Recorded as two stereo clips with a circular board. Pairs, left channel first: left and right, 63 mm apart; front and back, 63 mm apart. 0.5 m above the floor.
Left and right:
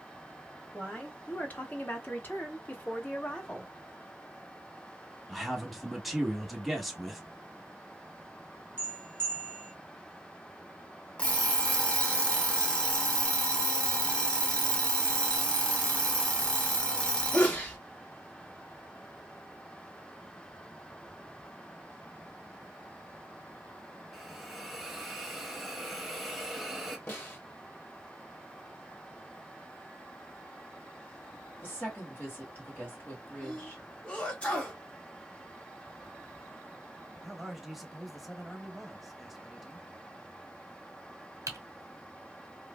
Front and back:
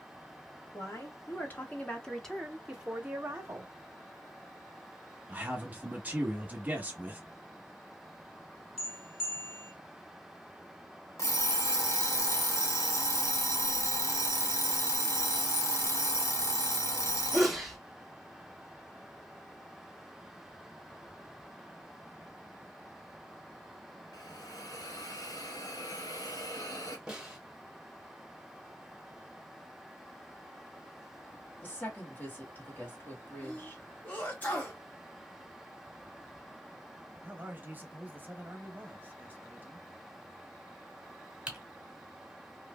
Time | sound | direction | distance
0.7 | a woman speaking | 30° left | 1.2 m
5.3 | a man speaking | 175° right | 0.9 m
8.8 | a bell | 110° right | 1.0 m
11.2 | an alarm clock | 20° left | 0.9 m
17.3 | a sneeze | 85° left | 0.7 m
24.1 | a hiss | straight ahead | 0.8 m
27.1 | a snare drum | 115° left | 1.1 m
31.6 | a woman speaking | 45° left | 1.6 m
33.4 | a sneeze | 30° left | 0.8 m
37.2 | a man speaking | 175° right | 0.7 m
41.5 | typing on a keyboard | 105° right | 0.9 m